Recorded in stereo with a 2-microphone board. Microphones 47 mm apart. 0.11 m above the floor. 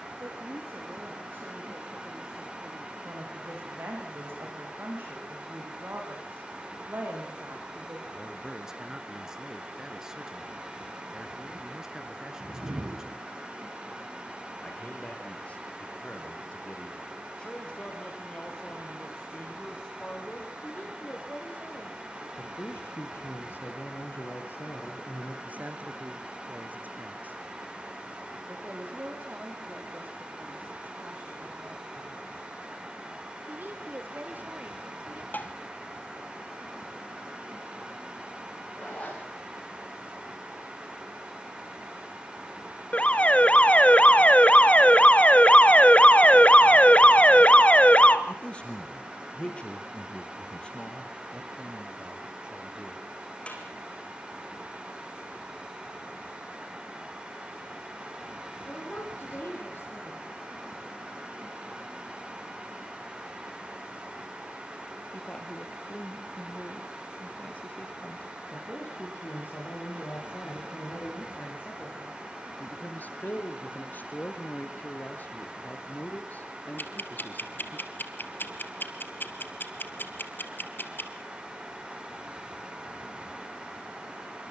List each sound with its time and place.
0.2 s a woman speaking: 55° right (ahead or behind), 4 m
3.0 s a woman speaking: 55° right (ahead or behind), 9 m
8.1 s a man speaking: 15° right (ahead or behind), 1.5 m
12.4 s a whoosh: 65° right (ahead or behind), 0.6 m
14.6 s a man speaking: 35° left (ahead or behind), 5.5 m
17.4 s a man speaking: 20° left (ahead or behind), 6 m
20.6 s a woman speaking: 40° left (ahead or behind), 5.5 m
22.4 s a man speaking: 55° left (ahead or behind), 3 m
25.4 s a man speaking: 40° right (ahead or behind), 1.6 m
28.5 s a woman speaking: 45° right (ahead or behind), 7 m
33.5 s a woman speaking: 45° right (ahead or behind), 2.5 m
35.3 s tapping: 40° left (ahead or behind), 0.9 m
38.8 s a zipper: 25° left (ahead or behind), 8 m
42.9 s an alarm: 30° left (ahead or behind), 1.0 m
48.3 s a man speaking: 20° left (ahead or behind), 3 m
51.3 s a man speaking: 20° right (ahead or behind), 1.6 m
53.5 s a snare drum: 25° left (ahead or behind), 4.5 m
58.6 s a woman speaking: 45° left (ahead or behind), 10 m
65.1 s a woman speaking: 30° left (ahead or behind), 2.5 m
68.5 s a man speaking: 35° left (ahead or behind), 9.5 m
72.6 s a woman speaking: 40° left (ahead or behind), 2.5 m
76.8 s ticking: 45° left (ahead or behind), 2 m